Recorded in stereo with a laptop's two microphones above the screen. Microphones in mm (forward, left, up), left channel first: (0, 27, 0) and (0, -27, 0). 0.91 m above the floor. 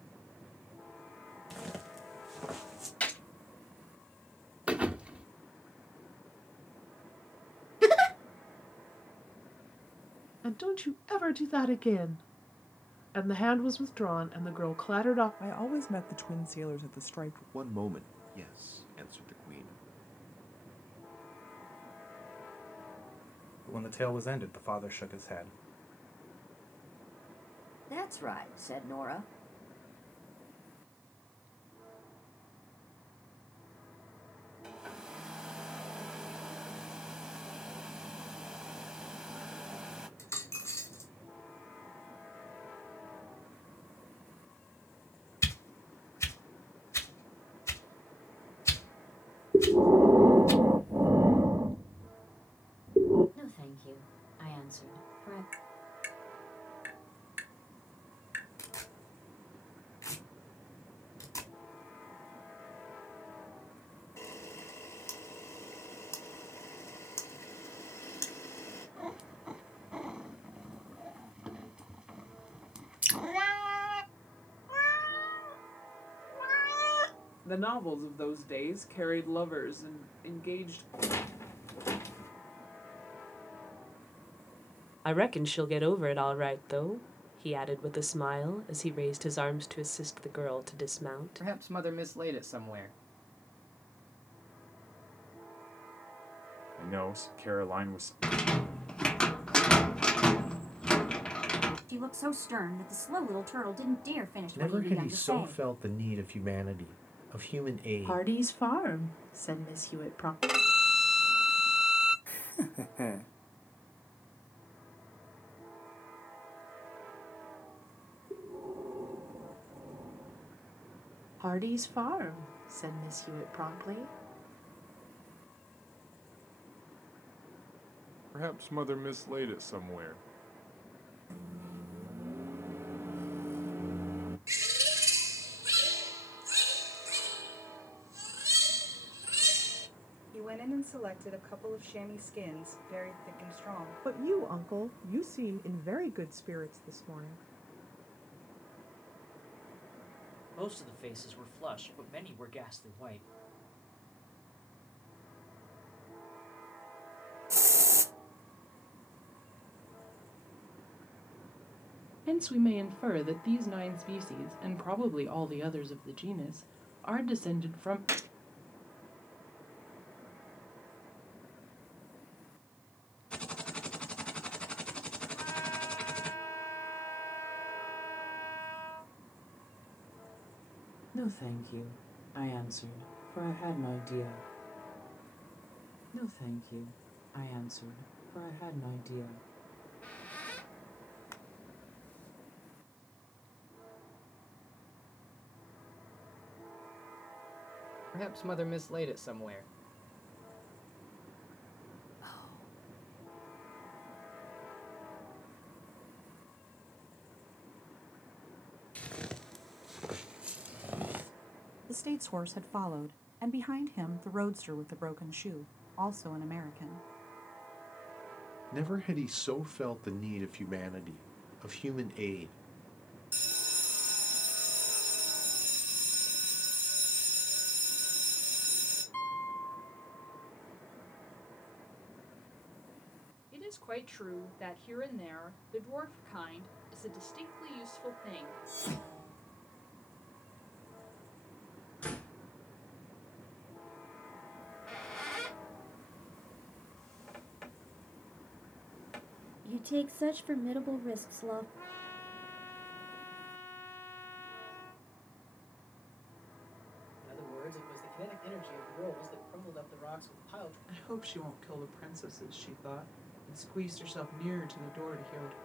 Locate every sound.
1.5 s footsteps: centre (ahead or behind), 3.5 m; by 2.9 s 5° right (ahead or behind), 2.5 m
3.0 s a gunshot: 20° left (ahead or behind), 4.5 m
4.7 s a thud: 20° right (ahead or behind), 0.6 m
7.8 s a giggle: 10° right (ahead or behind), 1.3 m
10.4 s a woman speaking: 20° left (ahead or behind), 1.3 m
15.4 s a woman speaking: 45° left (ahead or behind), 0.6 m
17.5 s a man speaking: 35° right (ahead or behind), 1.4 m
23.7 s a man speaking: 40° left (ahead or behind), 1.1 m
27.9 s a woman speaking: 55° left (ahead or behind), 1.7 m
34.6 s a hair dryer: 15° right (ahead or behind), 1.1 m
40.2 s a dropped coin: 55° left (ahead or behind), 3 m
45.4 s a whoosh: 60° left (ahead or behind), 1.3 m
49.5 s breathing: 55° right (ahead or behind), 0.8 m
53.4 s a woman speaking: 25° left (ahead or behind), 5 m
55.5 s tapping: 40° right (ahead or behind), 4 m
58.6 s tearing paper: 75° left (ahead or behind), 3 m
64.2 s a camera shutter: 55° left (ahead or behind), 3 m
69.0 s a cat meowing: 15° right (ahead or behind), 1.0 m
73.0 s dripping: 30° right (ahead or behind), 0.9 m
74.7 s a cat meowing: 80° left, 1.3 m
77.5 s a woman speaking: 50° left (ahead or behind), 2.0 m
80.9 s a rattle: 60° left (ahead or behind), 2.0 m
85.0 s a woman speaking: centre (ahead or behind), 0.7 m
91.4 s a man speaking: 55° right (ahead or behind), 1.3 m
96.8 s a man speaking: 60° right (ahead or behind), 1.6 m
98.2 s a rattle: 15° left (ahead or behind), 1.3 m
101.9 s a woman speaking: 65° right (ahead or behind), 1.9 m
104.5 s a man speaking: 35° right (ahead or behind), 0.9 m
108.0 s a woman speaking: 50° left (ahead or behind), 1.4 m
110.4 s a violin: 10° right (ahead or behind), 0.6 m
112.3 s laughter: 35° left (ahead or behind), 0.9 m
118.3 s breathing: 85° right, 1.4 m
121.4 s a woman speaking: 65° right (ahead or behind), 1.4 m
128.3 s a man speaking: 55° right (ahead or behind), 0.8 m
131.3 s a microwave: 50° right (ahead or behind), 0.9 m
134.5 s a bird: 70° right (ahead or behind), 1.0 m
140.3 s a woman speaking: 30° right (ahead or behind), 3 m
144.1 s a woman speaking: 60° right (ahead or behind), 0.6 m
150.5 s a man speaking: 10° left (ahead or behind), 4 m
157.5 s a hiss: 60° right (ahead or behind), 0.7 m
162.3 s a woman speaking: 20° right (ahead or behind), 1.9 m
168.1 s a gunshot: 55° right (ahead or behind), 0.7 m
173.3 s typing on a keyboard: 20° left (ahead or behind), 2.5 m
175.3 s a trumpet: 70° left (ahead or behind), 2.5 m
181.1 s a woman speaking: 60° left (ahead or behind), 1.9 m
186.1 s a woman speaking: 65° left (ahead or behind), 2.5 m
189.7 s a squeak: 25° left (ahead or behind), 4 m
191.3 s crushing: 60° left (ahead or behind), 1.1 m
198.1 s a man speaking: 5° left (ahead or behind), 0.6 m
202.2 s whispering: 70° left (ahead or behind), 1.3 m
208.9 s footsteps: 25° left (ahead or behind), 0.9 m; by 211.3 s 40° right (ahead or behind), 1.4 m
211.9 s a woman speaking: 50° right (ahead or behind), 0.9 m
218.7 s a man speaking: 15° right (ahead or behind), 1.4 m
223.3 s a bell: 35° right (ahead or behind), 3 m
229.1 s a piano: 35° left (ahead or behind), 4 m
233.5 s a woman speaking: 10° left (ahead or behind), 2.5 m
238.7 s a thud: 50° left (ahead or behind), 3 m
242.0 s a door slam: 25° left (ahead or behind), 3 m
244.6 s a squeak: 5° left (ahead or behind), 3.5 m
249.7 s a woman speaking: 35° right (ahead or behind), 0.9 m
251.8 s a trumpet: 50° left (ahead or behind), 3 m
257.2 s a man speaking: 30° left (ahead or behind), 4.5 m
260.9 s a woman speaking: 15° right (ahead or behind), 3 m